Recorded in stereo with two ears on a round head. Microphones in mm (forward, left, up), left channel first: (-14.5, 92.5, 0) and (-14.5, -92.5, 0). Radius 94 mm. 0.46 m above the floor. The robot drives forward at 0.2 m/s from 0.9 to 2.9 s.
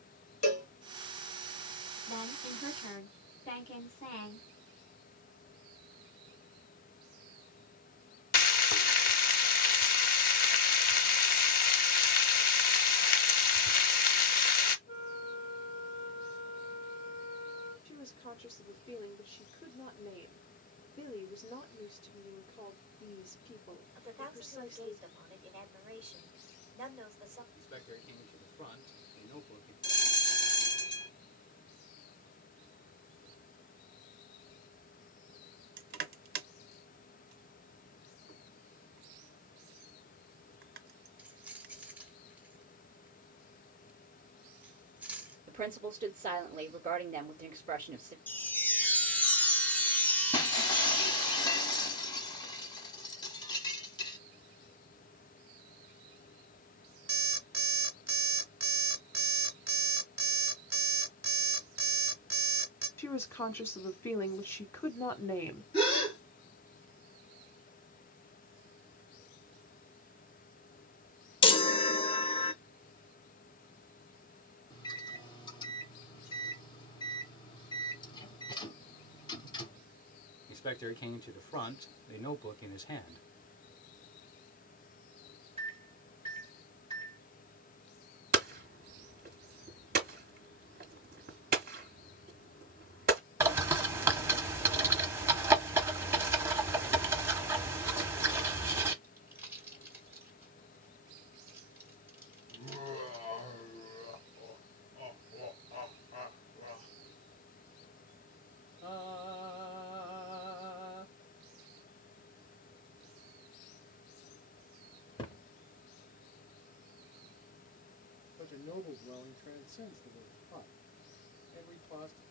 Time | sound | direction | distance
0.4 | a cowbell | 40° left (ahead or behind) | 1.8 m
2.1 | a woman speaking | 30° left (ahead or behind) | 1.5 m
8.3 | frying | 50° left (ahead or behind) | 0.6 m
14.9 | a flute | 45° left (ahead or behind) | 1.0 m
17.9 | a woman speaking | 30° left (ahead or behind) | 1.5 m
23.9 | a woman speaking | 10° right (ahead or behind) | 2 m
27.6 | a man speaking | 30° left (ahead or behind) | 1.8 m
29.8 | a bell | 25° left (ahead or behind) | 1.0 m
35.8 | crushing | 60° right (ahead or behind) | 0.8 m
41.2 | keys jangling | 10° right (ahead or behind) | 1.1 m
45.5 | a woman speaking | 35° right (ahead or behind) | 1.6 m
48.3 | a chime | 10° left (ahead or behind) | 0.8 m
50.3 | breaking glass | 25° left (ahead or behind) | 0.8 m
57.1 | an alarm clock | 10° right (ahead or behind) | 1.9 m
63.0 | a woman speaking | 15° left (ahead or behind) | 0.7 m
65.7 | a gasp | 30° left (ahead or behind) | 2.5 m
71.4 | a chime | 25° left (ahead or behind) | 0.5 m
74.7 | a microwave | 25° left (ahead or behind) | 0.7 m
80.5 | a man speaking | 25° left (ahead or behind) | 1.0 m
85.6 | a microwave | 30° right (ahead or behind) | 1.6 m
88.3 | hammering | 50° right (ahead or behind) | 1.3 m
93.4 | a bird | 15° right (ahead or behind) | 0.8 m
99.0 | a pop | 10° right (ahead or behind) | 1.5 m
102.5 | laughter | 40° left (ahead or behind) | 1.8 m
108.8 | singing | 25° left (ahead or behind) | 1.6 m
115.2 | a thud | 25° left (ahead or behind) | 0.7 m
118.4 | a man speaking | 40° left (ahead or behind) | 2.5 m